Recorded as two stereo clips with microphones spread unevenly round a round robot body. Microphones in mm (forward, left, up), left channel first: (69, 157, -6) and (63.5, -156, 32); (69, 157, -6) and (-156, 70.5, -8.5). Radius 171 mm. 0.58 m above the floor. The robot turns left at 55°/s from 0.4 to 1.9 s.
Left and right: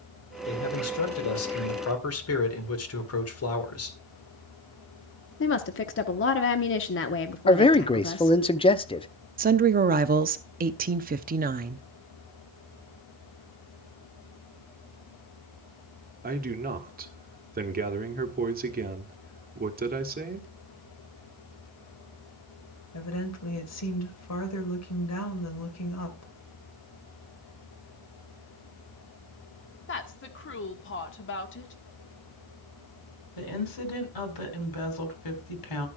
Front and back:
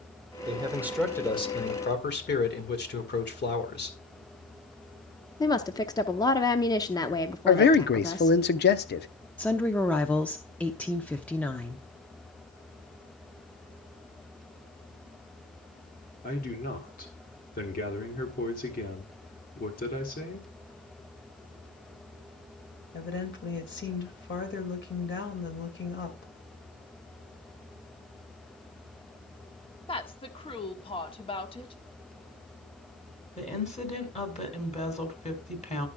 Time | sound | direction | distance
0.5 | a man speaking | 140° left | 2.5 m
5.4 | a woman speaking | 90° left | 0.8 m
7.5 | a man speaking | 35° left | 0.7 m
9.4 | a woman speaking | 55° right | 0.6 m
16.2 | a man speaking | 30° right | 1.6 m
22.9 | a woman speaking | 60° left | 3 m
29.9 | a woman speaking | 80° left | 1.5 m
33.4 | a woman speaking | 85° left | 3 m